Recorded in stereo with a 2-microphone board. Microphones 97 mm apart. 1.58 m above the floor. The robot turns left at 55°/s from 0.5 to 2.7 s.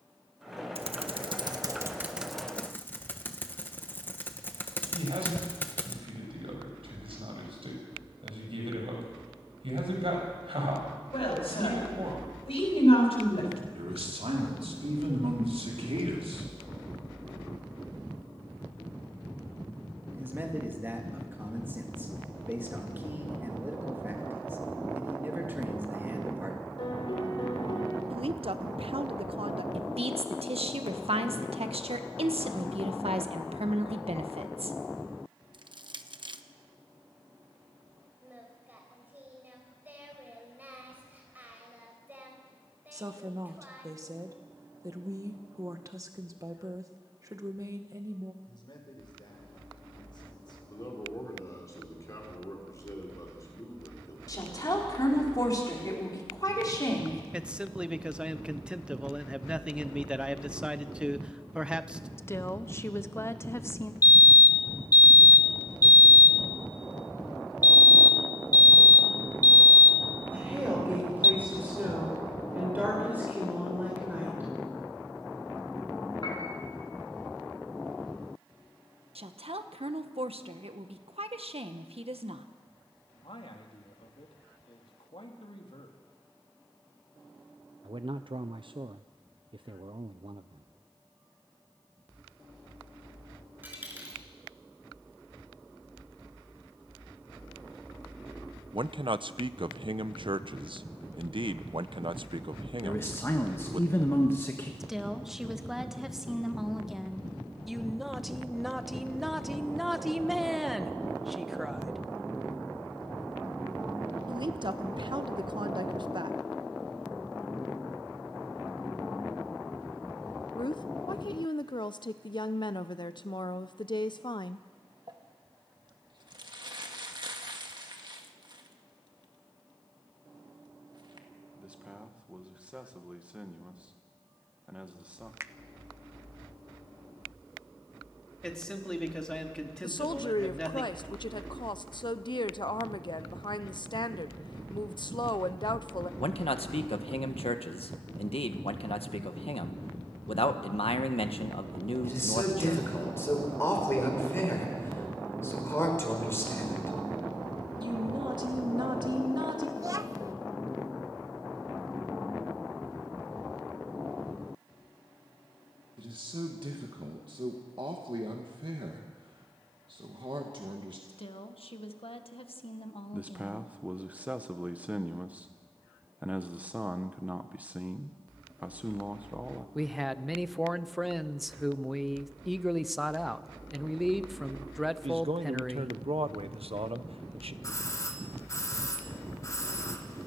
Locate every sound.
0.8 s typing on a keyboard: 85° right, 1.4 m; by 5.9 s 20° left (ahead or behind), 1.4 m
4.9 s a man speaking: 65° right (ahead or behind), 7 m
11.1 s a woman speaking: 75° left (ahead or behind), 7.5 m
13.8 s a man speaking: 90° right, 4.5 m
20.1 s a man speaking: 20° right (ahead or behind), 3 m
26.8 s a piano: 55° left (ahead or behind), 3 m
28.1 s a woman speaking: 75° right (ahead or behind), 0.9 m
29.7 s a woman speaking: 85° right, 1.6 m
35.5 s crushing: 55° right (ahead or behind), 0.8 m
38.2 s singing: 20° right (ahead or behind), 4 m
42.9 s a woman speaking: 35° right (ahead or behind), 1.8 m
48.4 s a man speaking: 50° left (ahead or behind), 5 m
50.7 s a man speaking: 35° left (ahead or behind), 5 m
54.3 s a woman speaking: 40° left (ahead or behind), 5 m
57.3 s a man speaking: 10° right (ahead or behind), 0.9 m
62.2 s a woman speaking: 25° left (ahead or behind), 1.0 m
64.0 s a fire alarm: 35° left (ahead or behind), 0.6 m
70.3 s a woman speaking: 20° right (ahead or behind), 5.5 m
76.2 s a piano: 50° left (ahead or behind), 5 m
79.2 s a woman speaking: 85° right, 1.3 m
83.1 s a man speaking: 70° left (ahead or behind), 2.5 m
87.8 s a man speaking: 60° right (ahead or behind), 0.5 m
93.6 s a dropped coin: 20° right (ahead or behind), 4 m
98.7 s a man speaking: 60° right (ahead or behind), 0.7 m
102.8 s a man speaking: 25° left (ahead or behind), 1.4 m
104.8 s a woman speaking: 5° right (ahead or behind), 1.8 m
107.7 s a woman speaking: centre (ahead or behind), 1.1 m
114.3 s a woman speaking: 55° right (ahead or behind), 1.0 m
120.5 s a woman speaking: 50° left (ahead or behind), 0.6 m
125.1 s crumpling: 50° right (ahead or behind), 1.7 m
131.6 s a man speaking: 15° right (ahead or behind), 1.9 m
135.4 s a finger snap: 25° right (ahead or behind), 0.7 m
138.4 s a man speaking: 5° left (ahead or behind), 2.5 m
139.8 s a woman speaking: 50° left (ahead or behind), 0.7 m
146.2 s a man speaking: 80° left, 1.3 m
152.0 s a man speaking: 25° left (ahead or behind), 5 m
157.8 s a woman speaking: 50° right (ahead or behind), 2 m
159.8 s a child speaking: 35° right (ahead or behind), 0.9 m
166.0 s a man speaking: 55° right (ahead or behind), 1.8 m
171.1 s a woman speaking: 70° left (ahead or behind), 1.6 m
173.1 s a man speaking: 15° right (ahead or behind), 0.9 m
179.8 s a man speaking: centre (ahead or behind), 0.8 m
185.0 s a man speaking: 80° right, 0.8 m
187.6 s a doorbell: 30° left (ahead or behind), 1.7 m